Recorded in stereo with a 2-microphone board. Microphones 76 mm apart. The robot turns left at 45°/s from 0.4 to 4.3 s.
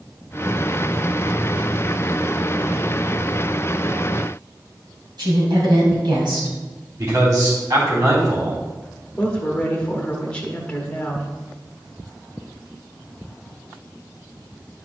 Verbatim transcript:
She had evidently guessed. Because after nightfall... Both were ready for her when she entered now.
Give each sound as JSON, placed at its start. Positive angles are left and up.
{"t": 5.2, "sound": "a woman speaking", "side_deg": -75, "distance_m": 3.5}
{"t": 7.0, "sound": "a man speaking", "side_deg": -55, "distance_m": 3.5}
{"t": 9.2, "sound": "a woman speaking", "side_deg": 10, "distance_m": 1.4}